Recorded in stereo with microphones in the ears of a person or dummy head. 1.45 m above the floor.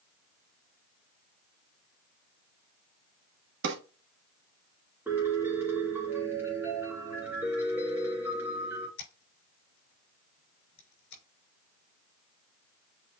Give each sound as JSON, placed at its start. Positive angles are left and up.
{"t": 3.6, "sound": "a drawer", "side_deg": -65, "distance_m": 1.4}
{"t": 5.1, "sound": "a piano", "side_deg": -10, "distance_m": 2.5}
{"t": 9.0, "sound": "scissors", "side_deg": 70, "distance_m": 5.0}